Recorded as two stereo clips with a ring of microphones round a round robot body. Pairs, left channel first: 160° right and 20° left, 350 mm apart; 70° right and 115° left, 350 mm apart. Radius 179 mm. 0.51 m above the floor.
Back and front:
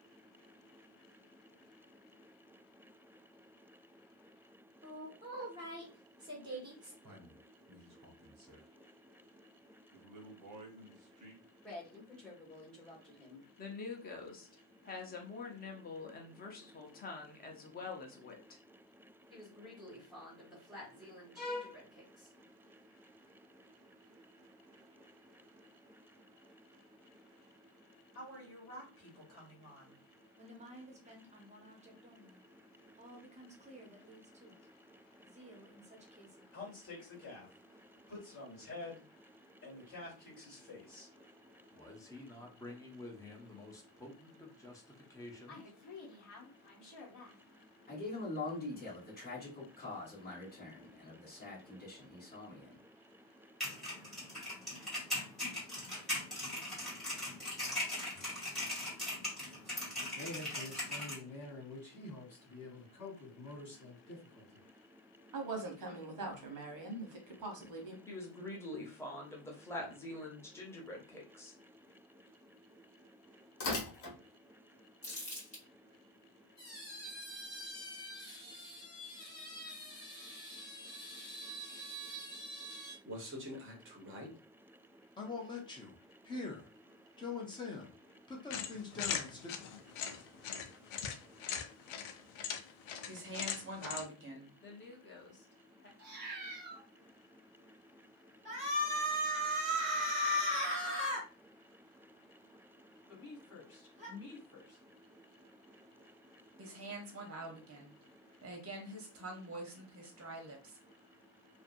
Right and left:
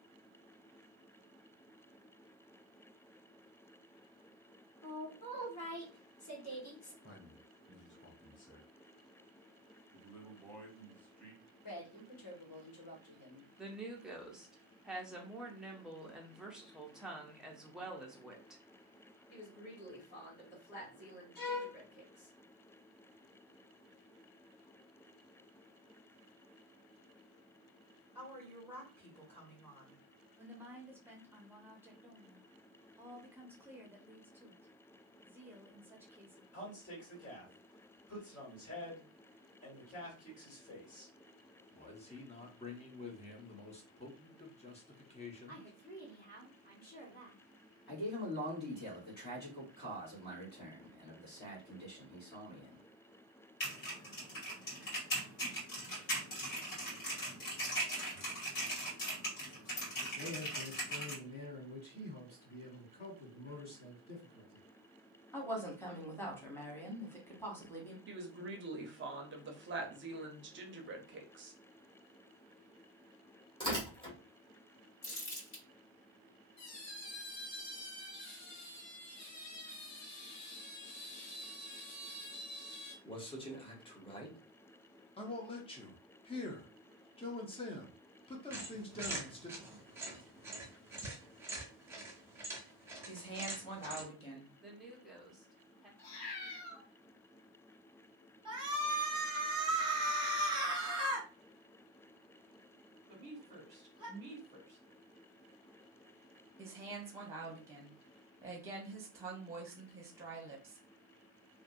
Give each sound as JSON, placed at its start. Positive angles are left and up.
{"t": 4.8, "sound": "a woman speaking", "azimuth_deg": -50, "distance_m": 1.4}
{"t": 7.0, "sound": "a man speaking", "azimuth_deg": -15, "distance_m": 1.2}
{"t": 9.9, "sound": "a man speaking", "azimuth_deg": 15, "distance_m": 1.0}
{"t": 11.6, "sound": "a woman speaking", "azimuth_deg": -70, "distance_m": 1.5}
{"t": 13.6, "sound": "a woman speaking", "azimuth_deg": -160, "distance_m": 0.6}
{"t": 19.3, "sound": "a woman speaking", "azimuth_deg": -65, "distance_m": 2.0}
{"t": 21.4, "sound": "a violin", "azimuth_deg": -65, "distance_m": 2.0}
{"t": 28.1, "sound": "a woman speaking", "azimuth_deg": -150, "distance_m": 1.4}
{"t": 30.4, "sound": "a woman speaking", "azimuth_deg": 40, "distance_m": 0.6}
{"t": 36.5, "sound": "a man speaking", "azimuth_deg": -115, "distance_m": 2.0}
{"t": 41.7, "sound": "a man speaking", "azimuth_deg": -95, "distance_m": 0.6}
{"t": 45.5, "sound": "a woman speaking", "azimuth_deg": -130, "distance_m": 1.2}
{"t": 47.9, "sound": "a man speaking", "azimuth_deg": -110, "distance_m": 1.6}
{"t": 53.6, "sound": "typing on a keyboard", "azimuth_deg": -70, "distance_m": 1.9}
{"t": 60.1, "sound": "a man speaking", "azimuth_deg": -125, "distance_m": 2.0}
{"t": 65.3, "sound": "a woman speaking", "azimuth_deg": 15, "distance_m": 1.0}
{"t": 68.1, "sound": "a woman speaking", "azimuth_deg": 125, "distance_m": 0.7}
{"t": 73.6, "sound": "tearing paper", "azimuth_deg": -140, "distance_m": 1.3}
{"t": 75.0, "sound": "crumpling", "azimuth_deg": -90, "distance_m": 1.8}
{"t": 76.6, "sound": "a squeak", "azimuth_deg": -80, "distance_m": 1.3}
{"t": 83.0, "sound": "a man speaking", "azimuth_deg": 0, "distance_m": 0.9}
{"t": 85.2, "sound": "a man speaking", "azimuth_deg": -105, "distance_m": 0.6}
{"t": 88.5, "sound": "a squeak", "azimuth_deg": -165, "distance_m": 0.5}
{"t": 93.1, "sound": "a woman speaking", "azimuth_deg": 0, "distance_m": 1.0}
{"t": 94.6, "sound": "a woman speaking", "azimuth_deg": -160, "distance_m": 0.9}
{"t": 96.0, "sound": "a cat meowing", "azimuth_deg": -40, "distance_m": 0.8}
{"t": 98.5, "sound": "a shout", "azimuth_deg": 55, "distance_m": 0.8}
{"t": 103.1, "sound": "a woman speaking", "azimuth_deg": 175, "distance_m": 1.2}
{"t": 106.6, "sound": "a woman speaking", "azimuth_deg": 35, "distance_m": 0.8}